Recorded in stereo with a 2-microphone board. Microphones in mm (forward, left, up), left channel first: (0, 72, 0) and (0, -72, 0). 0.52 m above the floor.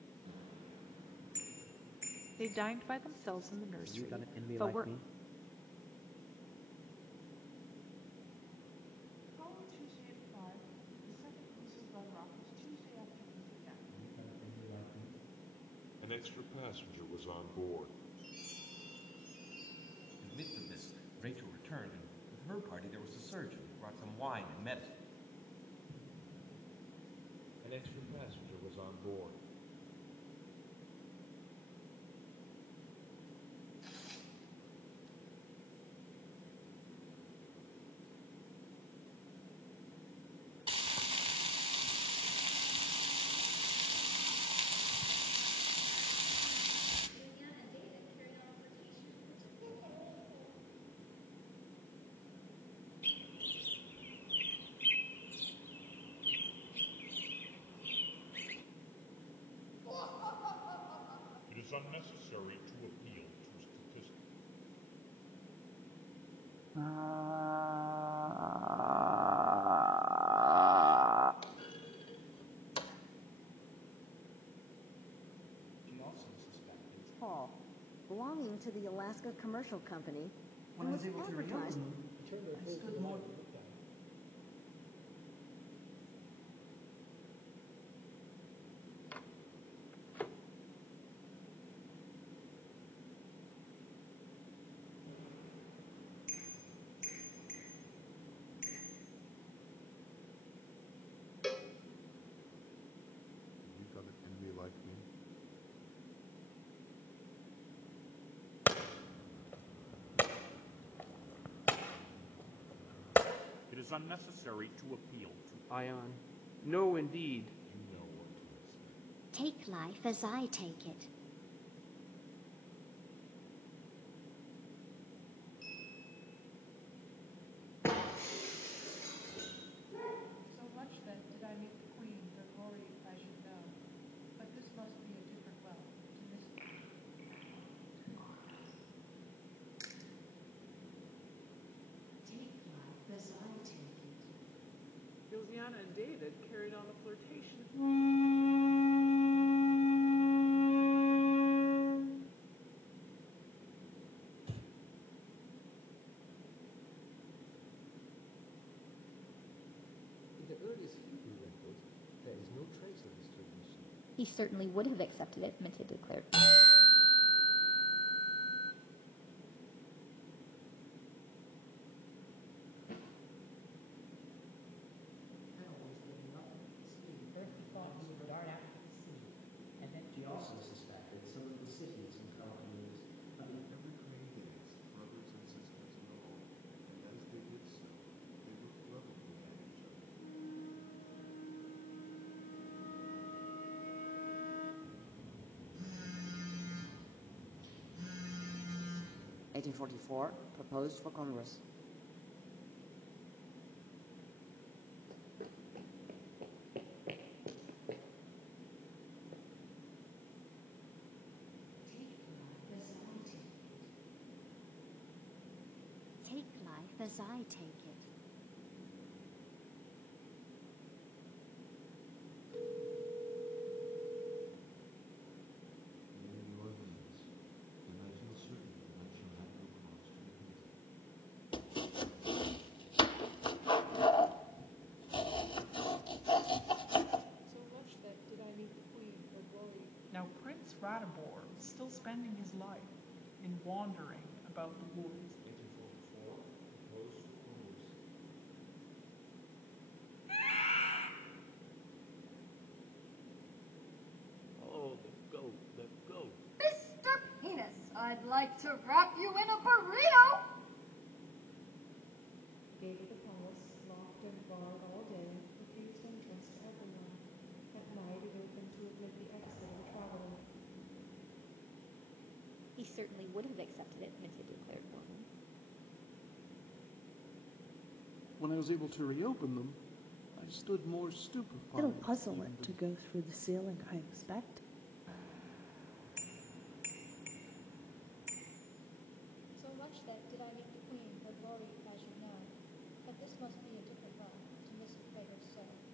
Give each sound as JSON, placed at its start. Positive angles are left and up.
{"t": 0.2, "sound": "a bicycle bell", "side_deg": -45, "distance_m": 6.0}
{"t": 2.4, "sound": "a woman speaking", "side_deg": -5, "distance_m": 0.9}
{"t": 3.9, "sound": "a man speaking", "side_deg": -15, "distance_m": 0.8}
{"t": 9.3, "sound": "a woman speaking", "side_deg": -5, "distance_m": 5.0}
{"t": 13.9, "sound": "a man speaking", "side_deg": 75, "distance_m": 4.5}
{"t": 16.0, "sound": "a man speaking", "side_deg": 45, "distance_m": 1.7}
{"t": 18.2, "sound": "a chime", "side_deg": 80, "distance_m": 7.0}
{"t": 20.2, "sound": "a man speaking", "side_deg": 0, "distance_m": 2.5}
{"t": 25.9, "sound": "an explosion", "side_deg": -55, "distance_m": 4.5}
{"t": 27.6, "sound": "a man speaking", "side_deg": -45, "distance_m": 1.7}
{"t": 33.8, "sound": "tearing paper", "side_deg": 0, "distance_m": 4.0}
{"t": 40.7, "sound": "frying", "side_deg": -40, "distance_m": 1.0}
{"t": 47.2, "sound": "a woman speaking", "side_deg": 80, "distance_m": 7.5}
{"t": 49.6, "sound": "a child speaking", "side_deg": -70, "distance_m": 7.0}
{"t": 53.0, "sound": "a bird", "side_deg": 15, "distance_m": 0.5}
{"t": 59.9, "sound": "laughter", "side_deg": 30, "distance_m": 3.0}
{"t": 61.5, "sound": "a man speaking", "side_deg": 60, "distance_m": 2.5}
{"t": 66.8, "sound": "frying", "side_deg": -25, "distance_m": 0.6}
{"t": 71.4, "sound": "a clunk", "side_deg": 40, "distance_m": 1.3}
{"t": 75.9, "sound": "a man speaking", "side_deg": 55, "distance_m": 3.0}
{"t": 77.2, "sound": "a woman speaking", "side_deg": 20, "distance_m": 0.8}
{"t": 80.8, "sound": "a man speaking", "side_deg": -20, "distance_m": 4.0}
{"t": 82.2, "sound": "a man speaking", "side_deg": -55, "distance_m": 1.8}
{"t": 89.1, "sound": "a microwave", "side_deg": 10, "distance_m": 0.8}
{"t": 95.1, "sound": "a bicycle bell", "side_deg": 85, "distance_m": 9.0}
{"t": 101.4, "sound": "a cowbell", "side_deg": 5, "distance_m": 1.7}
{"t": 103.6, "sound": "a man speaking", "side_deg": 25, "distance_m": 0.9}
{"t": 108.7, "sound": "hammering", "side_deg": 10, "distance_m": 1.8}
{"t": 113.7, "sound": "a man speaking", "side_deg": -20, "distance_m": 0.8}
{"t": 115.7, "sound": "a man speaking", "side_deg": 10, "distance_m": 1.0}
{"t": 117.7, "sound": "a man speaking", "side_deg": 50, "distance_m": 2.0}
{"t": 119.3, "sound": "a woman speaking", "side_deg": -10, "distance_m": 0.8}
{"t": 125.6, "sound": "a clink", "side_deg": 65, "distance_m": 10.0}
{"t": 127.8, "sound": "breaking glass", "side_deg": 15, "distance_m": 7.0}
{"t": 130.5, "sound": "a woman speaking", "side_deg": -10, "distance_m": 3.5}
{"t": 136.6, "sound": "a gasp", "side_deg": 50, "distance_m": 8.5}
{"t": 139.8, "sound": "chewing", "side_deg": -25, "distance_m": 1.7}
{"t": 142.2, "sound": "a woman speaking", "side_deg": -25, "distance_m": 9.0}
{"t": 145.3, "sound": "a woman speaking", "side_deg": 15, "distance_m": 1.3}
{"t": 147.7, "sound": "a flute", "side_deg": 50, "distance_m": 0.5}
{"t": 154.5, "sound": "breathing", "side_deg": -45, "distance_m": 1.4}
{"t": 160.4, "sound": "a man speaking", "side_deg": 30, "distance_m": 1.9}
{"t": 164.2, "sound": "a woman speaking", "side_deg": 35, "distance_m": 0.7}
{"t": 166.3, "sound": "a bell", "side_deg": 35, "distance_m": 0.7}
{"t": 172.8, "sound": "a thud", "side_deg": 85, "distance_m": 6.0}
{"t": 175.6, "sound": "a man speaking", "side_deg": 25, "distance_m": 7.0}
{"t": 177.3, "sound": "a man speaking", "side_deg": 70, "distance_m": 2.0}
{"t": 180.1, "sound": "a man speaking", "side_deg": 35, "distance_m": 8.5}
{"t": 183.7, "sound": "a man speaking", "side_deg": -35, "distance_m": 5.0}
{"t": 190.2, "sound": "a flute", "side_deg": 70, "distance_m": 2.5}
{"t": 194.8, "sound": "a phone buzzing", "side_deg": -30, "distance_m": 10.0}
{"t": 199.5, "sound": "a man speaking", "side_deg": -25, "distance_m": 1.1}
{"t": 205.1, "sound": "running footsteps", "side_deg": -70, "distance_m": 1.4}
{"t": 211.9, "sound": "a woman speaking", "side_deg": 65, "distance_m": 9.5}
{"t": 216.2, "sound": "a woman speaking", "side_deg": -15, "distance_m": 0.8}
{"t": 222.5, "sound": "a phone ringing", "side_deg": -20, "distance_m": 6.5}
{"t": 226.1, "sound": "a man speaking", "side_deg": -35, "distance_m": 5.5}
{"t": 231.5, "sound": "chopping", "side_deg": 35, "distance_m": 0.8}
{"t": 237.5, "sound": "a woman speaking", "side_deg": -50, "distance_m": 1.9}
{"t": 240.1, "sound": "a woman speaking", "side_deg": 5, "distance_m": 2.5}
{"t": 245.4, "sound": "a man speaking", "side_deg": -45, "distance_m": 6.5}
{"t": 250.3, "sound": "a scream", "side_deg": 45, "distance_m": 3.5}
{"t": 254.6, "sound": "a man speaking", "side_deg": 15, "distance_m": 1.1}
{"t": 256.6, "sound": "a shout", "side_deg": -20, "distance_m": 0.8}
{"t": 262.7, "sound": "a woman speaking", "side_deg": 55, "distance_m": 2.5}
{"t": 269.4, "sound": "an explosion", "side_deg": 45, "distance_m": 2.5}
{"t": 272.8, "sound": "a woman speaking", "side_deg": -45, "distance_m": 0.9}
{"t": 278.4, "sound": "a man speaking", "side_deg": 35, "distance_m": 1.1}
{"t": 281.8, "sound": "a woman speaking", "side_deg": -15, "distance_m": 0.7}
{"t": 285.1, "sound": "a bicycle bell", "side_deg": -15, "distance_m": 2.5}
{"t": 289.6, "sound": "a woman speaking", "side_deg": 40, "distance_m": 3.0}